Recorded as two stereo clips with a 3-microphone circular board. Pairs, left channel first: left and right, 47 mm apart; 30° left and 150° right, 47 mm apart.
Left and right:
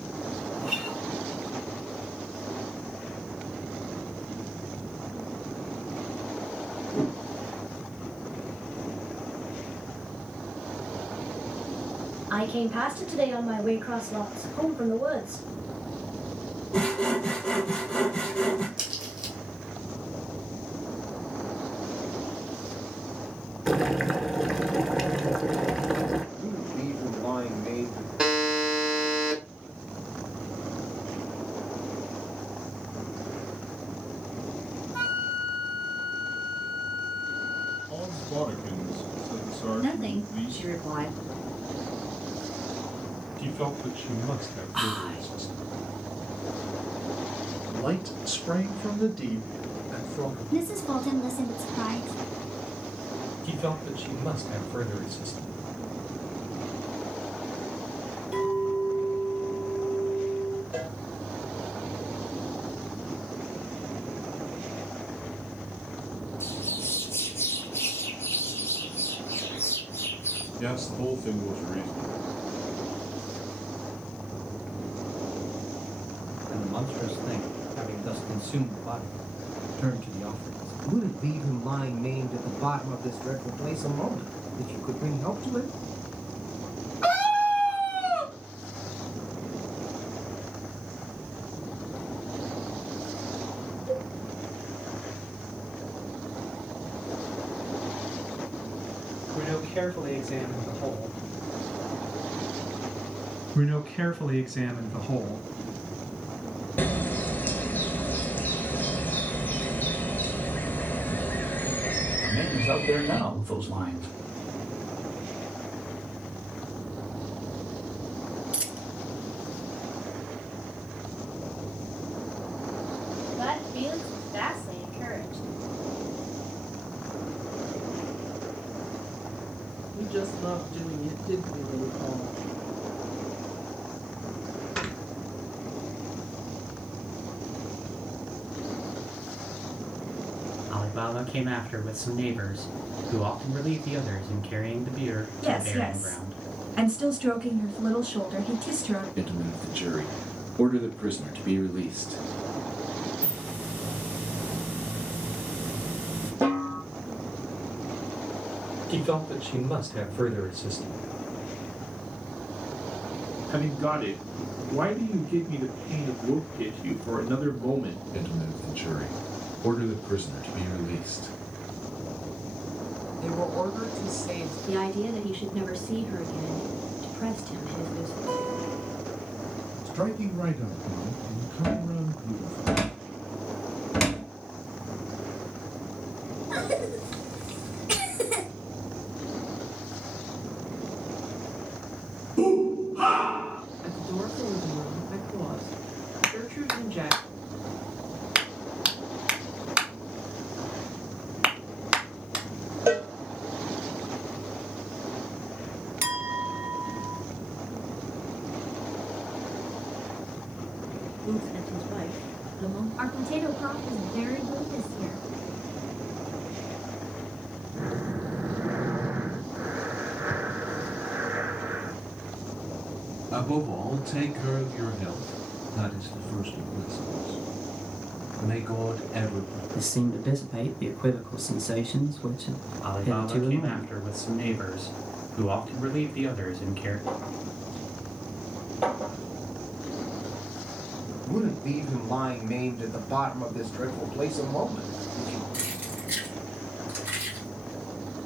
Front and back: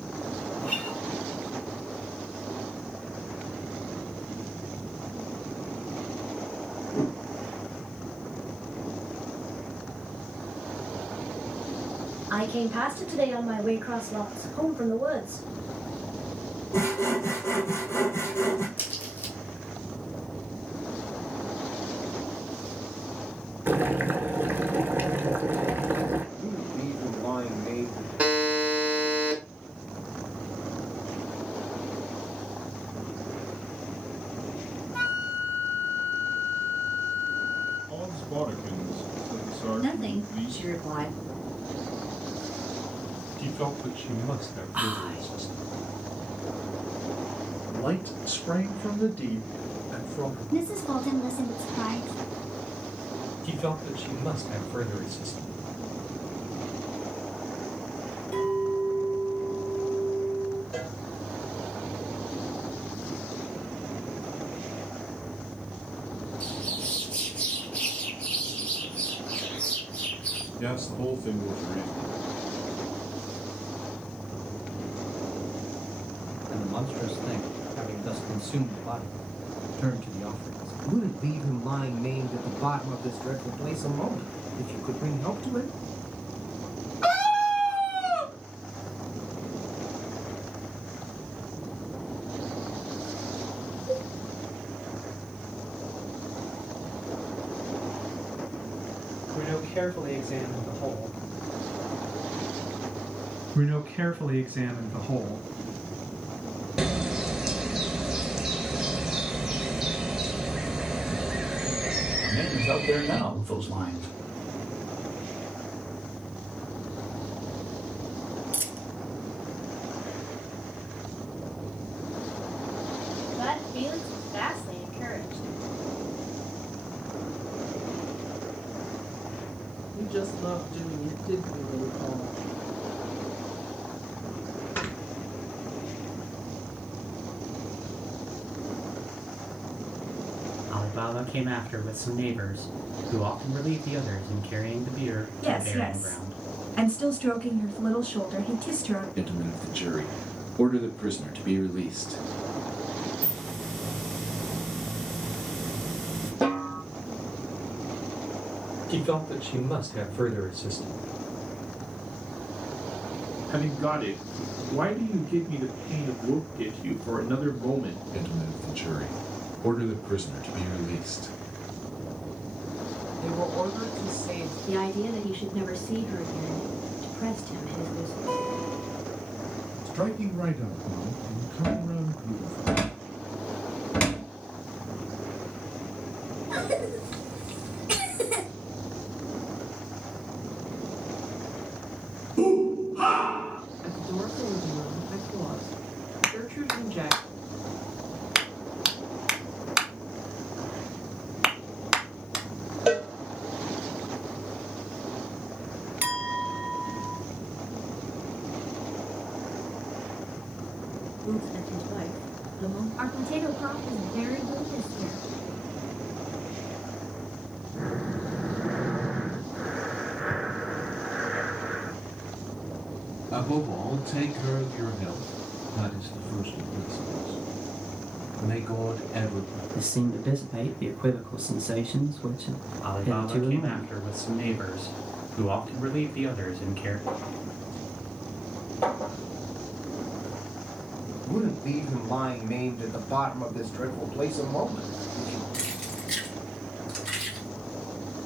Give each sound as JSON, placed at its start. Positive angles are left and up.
{"t": 0.6, "sound": "a guitar", "azimuth_deg": -5, "distance_m": 1.3}
{"t": 6.9, "sound": "a whoosh", "azimuth_deg": 10, "distance_m": 1.0}
{"t": 12.3, "sound": "a woman speaking", "azimuth_deg": -135, "distance_m": 1.8}
{"t": 16.7, "sound": "sawing", "azimuth_deg": 15, "distance_m": 1.3}
{"t": 18.8, "sound": "a crack", "azimuth_deg": -15, "distance_m": 2.0}
{"t": 23.7, "sound": "boiling", "azimuth_deg": -175, "distance_m": 0.8}
{"t": 26.3, "sound": "a man speaking", "azimuth_deg": -25, "distance_m": 2.0}
{"t": 28.2, "sound": "a buzzer", "azimuth_deg": -135, "distance_m": 1.8}
{"t": 34.9, "sound": "a flute", "azimuth_deg": -45, "distance_m": 3.0}
{"t": 37.9, "sound": "a man speaking", "azimuth_deg": 165, "distance_m": 1.5}
{"t": 39.8, "sound": "a woman speaking", "azimuth_deg": -45, "distance_m": 2.5}
{"t": 43.4, "sound": "a man speaking", "azimuth_deg": -25, "distance_m": 3.0}
{"t": 44.7, "sound": "whispering", "azimuth_deg": 180, "distance_m": 1.4}
{"t": 47.7, "sound": "a man speaking", "azimuth_deg": 0, "distance_m": 1.8}
{"t": 50.5, "sound": "a woman speaking", "azimuth_deg": 20, "distance_m": 1.1}
{"t": 53.4, "sound": "a man speaking", "azimuth_deg": -45, "distance_m": 3.5}
{"t": 58.3, "sound": "a clink", "azimuth_deg": -25, "distance_m": 3.0}
{"t": 60.7, "sound": "a cowbell", "azimuth_deg": -50, "distance_m": 2.5}
{"t": 66.4, "sound": "a bird", "azimuth_deg": 85, "distance_m": 0.8}
{"t": 70.6, "sound": "a man speaking", "azimuth_deg": 5, "distance_m": 2.0}
{"t": 76.5, "sound": "a man speaking", "azimuth_deg": -80, "distance_m": 1.2}
{"t": 80.8, "sound": "a man speaking", "azimuth_deg": -50, "distance_m": 1.2}
{"t": 87.0, "sound": "a scream", "azimuth_deg": 70, "distance_m": 1.9}
{"t": 93.9, "sound": "a cowbell", "azimuth_deg": -135, "distance_m": 1.8}
{"t": 99.3, "sound": "a man speaking", "azimuth_deg": -10, "distance_m": 3.0}
{"t": 103.5, "sound": "a man speaking", "azimuth_deg": 180, "distance_m": 1.3}
{"t": 106.8, "sound": "a bird", "azimuth_deg": 130, "distance_m": 0.8}
{"t": 112.2, "sound": "a man speaking", "azimuth_deg": -45, "distance_m": 3.0}
{"t": 118.5, "sound": "a dropped coin", "azimuth_deg": -140, "distance_m": 0.7}
{"t": 123.4, "sound": "a woman speaking", "azimuth_deg": -40, "distance_m": 3.0}
{"t": 129.9, "sound": "a woman speaking", "azimuth_deg": -35, "distance_m": 1.8}
{"t": 134.8, "sound": "snoring", "azimuth_deg": 10, "distance_m": 1.6}
{"t": 140.7, "sound": "a man speaking", "azimuth_deg": -150, "distance_m": 1.8}
{"t": 145.4, "sound": "a woman speaking", "azimuth_deg": -25, "distance_m": 1.4}
{"t": 149.2, "sound": "a man speaking", "azimuth_deg": -40, "distance_m": 1.9}
{"t": 153.2, "sound": "a hiss", "azimuth_deg": -50, "distance_m": 3.5}
{"t": 156.4, "sound": "a snare drum", "azimuth_deg": -65, "distance_m": 2.0}
{"t": 158.9, "sound": "a man speaking", "azimuth_deg": -20, "distance_m": 3.0}
{"t": 163.5, "sound": "a man speaking", "azimuth_deg": -105, "distance_m": 1.3}
{"t": 168.1, "sound": "a man speaking", "azimuth_deg": 80, "distance_m": 1.6}
{"t": 173.2, "sound": "a woman speaking", "azimuth_deg": 170, "distance_m": 1.2}
{"t": 174.7, "sound": "a woman speaking", "azimuth_deg": -25, "distance_m": 2.5}
{"t": 178.3, "sound": "a guitar", "azimuth_deg": -45, "distance_m": 3.5}
{"t": 179.8, "sound": "a man speaking", "azimuth_deg": -65, "distance_m": 1.6}
{"t": 181.6, "sound": "a cupboard door", "azimuth_deg": 10, "distance_m": 1.9}
{"t": 186.5, "sound": "a cough", "azimuth_deg": -115, "distance_m": 1.9}
{"t": 192.4, "sound": "a shout", "azimuth_deg": -30, "distance_m": 1.8}
{"t": 193.8, "sound": "a woman speaking", "azimuth_deg": -110, "distance_m": 1.6}
{"t": 196.2, "sound": "a clap", "azimuth_deg": -80, "distance_m": 1.0}
{"t": 202.9, "sound": "a cowbell", "azimuth_deg": -75, "distance_m": 1.5}
{"t": 206.0, "sound": "a clink", "azimuth_deg": -105, "distance_m": 1.2}
{"t": 211.2, "sound": "a woman speaking", "azimuth_deg": -10, "distance_m": 1.8}
{"t": 213.0, "sound": "a woman speaking", "azimuth_deg": -135, "distance_m": 1.1}
{"t": 217.7, "sound": "breathing", "azimuth_deg": -65, "distance_m": 0.6}
{"t": 223.3, "sound": "a man speaking", "azimuth_deg": -15, "distance_m": 3.5}
{"t": 229.8, "sound": "a man speaking", "azimuth_deg": 175, "distance_m": 1.2}
{"t": 232.8, "sound": "a man speaking", "azimuth_deg": 15, "distance_m": 1.7}
{"t": 237.1, "sound": "a clink", "azimuth_deg": -15, "distance_m": 2.5}
{"t": 241.2, "sound": "a man speaking", "azimuth_deg": -25, "distance_m": 3.0}
{"t": 245.5, "sound": "keys jangling", "azimuth_deg": -45, "distance_m": 2.0}